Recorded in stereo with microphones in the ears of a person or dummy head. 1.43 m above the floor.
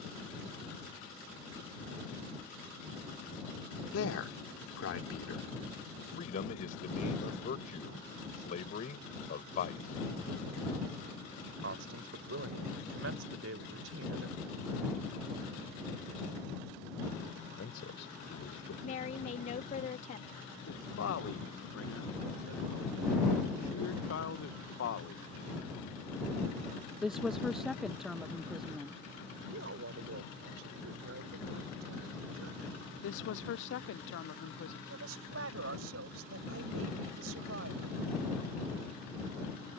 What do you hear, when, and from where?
3.9 s a man speaking: 85° left
6.2 s a man speaking: 45° left (ahead or behind)
11.6 s a man speaking: 70° right (ahead or behind)
17.3 s a man speaking: 75° left (ahead or behind)
18.8 s a woman speaking: 40° left (ahead or behind)
20.7 s a man speaking: 80° left
27.0 s a woman speaking: 5° right (ahead or behind)
29.5 s a man speaking: 75° right (ahead or behind)
33.0 s a woman speaking: 70° left (ahead or behind)
34.9 s a woman speaking: 85° right